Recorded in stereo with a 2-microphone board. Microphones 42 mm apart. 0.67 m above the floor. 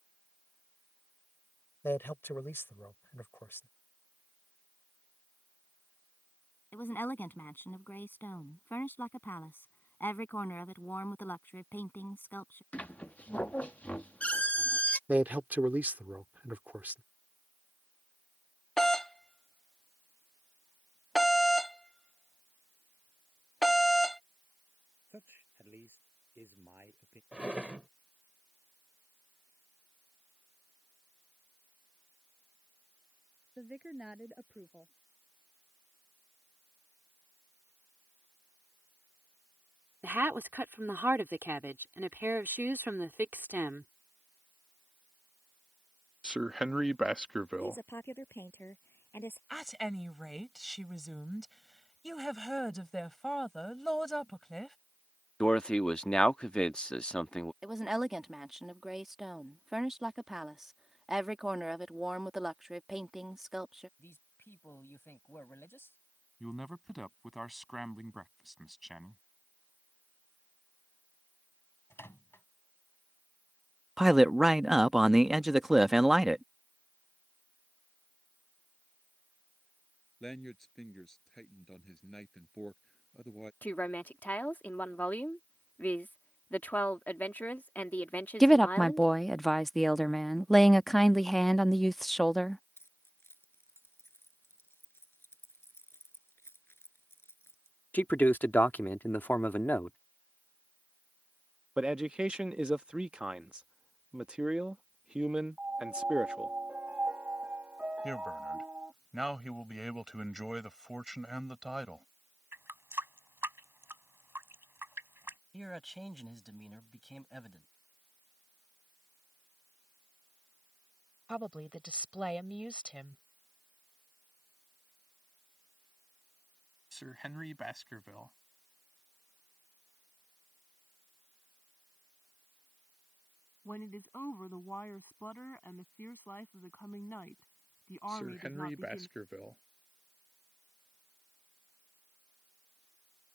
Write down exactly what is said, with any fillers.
They had helped to release the rope, and of course... It was an elegant mansion of grey stone, furnished like a palace, every corner of it warm with the luxury of painting, sculpture... They had helped to release the rope, and of course... Such, at least, is my opinion. The vicar nodded approval. The hat was cut from the heart of the cabbage, and a pair of shoes from the thick stem. Sir Henry Baskerville. He's a popular painter, and is... At any rate, she resumed, you have heard of their father, Lord Uppercliff? Dorothy was now convinced that something... It was an elegant mansion of grey stone, furnished like a palace, every corner of it warm with the luxury of painting, sculpture... These people, you think, were religious? You'll never put up with our scrambling breakfast, Miss Channing. Pilot right up on the edge of the cliff and light it. Lanyard's fingers tightened on his knife and fork, otherwise... Two romantic tales in one volume, viz. The Twelve Adventurers and the Adventures Give it up, Island. My boy, advised the elder man, laying a kindly hand on the youth's shoulder. She produced a document in the form of a note. But education is of three kinds. Material, human, and spiritual. Here, Bernard. Now he will be able to enjoy the fortune and the title. Here a change in his demeanor became evident. Probably the display amused him. Sir Henry Baskerville. When it is over, the wires sputter and the fierce life of the coming night. The army Sir Henry Baskerville.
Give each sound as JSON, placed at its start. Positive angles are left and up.
{"t": 1.8, "sound": "a man speaking", "side_deg": 70}
{"t": 6.7, "sound": "a woman speaking", "side_deg": 55}
{"t": 12.7, "sound": "a squeak", "side_deg": 35}
{"t": 15.1, "sound": "a man speaking", "side_deg": -45}
{"t": 18.8, "sound": "a doorbell", "side_deg": 10}
{"t": 25.1, "sound": "a man speaking", "side_deg": -70}
{"t": 27.3, "sound": "a drawer", "side_deg": -30}
{"t": 33.6, "sound": "a woman speaking", "side_deg": -25}
{"t": 40.0, "sound": "a woman speaking", "side_deg": -55}
{"t": 46.2, "sound": "a man speaking", "side_deg": -25}
{"t": 47.6, "sound": "a woman speaking", "side_deg": 80}
{"t": 49.5, "sound": "a woman speaking", "side_deg": 10}
{"t": 55.4, "sound": "a man speaking", "side_deg": 20}
{"t": 57.6, "sound": "a woman speaking", "side_deg": -10}
{"t": 64.0, "sound": "a man speaking", "side_deg": 75}
{"t": 66.4, "sound": "a man speaking", "side_deg": 0}
{"t": 71.9, "sound": "a microwave", "side_deg": 75}
{"t": 74.0, "sound": "a man speaking", "side_deg": -10}
{"t": 80.2, "sound": "a man speaking", "side_deg": 15}
{"t": 83.6, "sound": "a woman speaking", "side_deg": 45}
{"t": 88.4, "sound": "a woman speaking", "side_deg": 5}
{"t": 92.8, "sound": "keys jangling", "side_deg": 75}
{"t": 97.9, "sound": "a man speaking", "side_deg": 50}
{"t": 101.8, "sound": "a man speaking", "side_deg": -25}
{"t": 105.6, "sound": "a piano", "side_deg": -40}
{"t": 108.0, "sound": "a man speaking", "side_deg": -20}
{"t": 112.5, "sound": "a running tap", "side_deg": -85}
{"t": 115.5, "sound": "a man speaking", "side_deg": 10}
{"t": 121.3, "sound": "a woman speaking", "side_deg": -25}
{"t": 126.9, "sound": "a man speaking", "side_deg": 0}
{"t": 133.7, "sound": "a woman speaking", "side_deg": 45}
{"t": 138.1, "sound": "a man speaking", "side_deg": -20}